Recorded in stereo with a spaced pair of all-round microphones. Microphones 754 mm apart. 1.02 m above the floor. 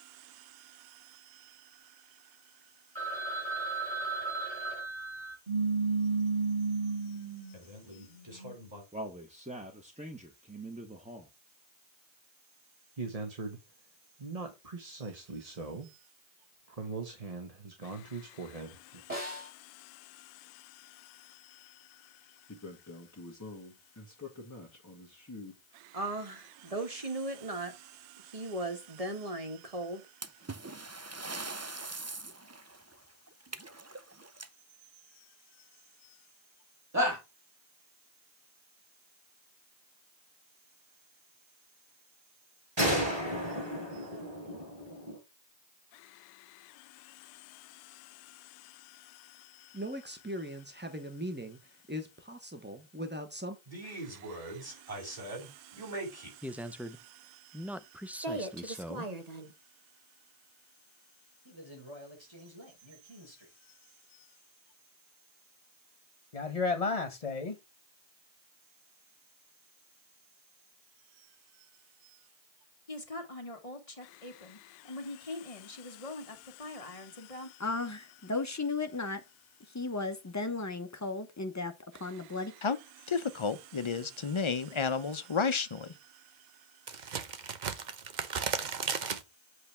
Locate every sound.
3.0 s a phone ringing: 35° right (ahead or behind), 3.5 m
5.5 s a pop: 45° right (ahead or behind), 3 m
7.5 s a man speaking: 35° right (ahead or behind), 4.5 m
8.9 s a man speaking: 10° right (ahead or behind), 1.0 m
13.0 s a man speaking: 55° right (ahead or behind), 1.3 m
19.1 s a snare drum: 65° right (ahead or behind), 4.5 m
22.5 s a man speaking: 20° left (ahead or behind), 1.5 m
25.9 s a woman speaking: 50° right (ahead or behind), 1.6 m
30.2 s a splash: 25° right (ahead or behind), 0.5 m
36.9 s a shout: 20° right (ahead or behind), 2 m
42.8 s a gunshot: 35° right (ahead or behind), 3 m
49.7 s a man speaking: 15° right (ahead or behind), 1.0 m
53.6 s a man speaking: 50° right (ahead or behind), 5.5 m
56.4 s a man speaking: centre (ahead or behind), 0.5 m
58.1 s a woman speaking: 60° right (ahead or behind), 1.6 m
61.5 s a man speaking: 35° right (ahead or behind), 5 m
66.3 s a man speaking: 55° left (ahead or behind), 1.1 m
72.9 s a woman speaking: 50° left (ahead or behind), 1.7 m
77.6 s a woman speaking: 25° left (ahead or behind), 0.7 m
82.6 s a man speaking: 40° left (ahead or behind), 0.7 m
86.9 s a crack: 75° right (ahead or behind), 0.9 m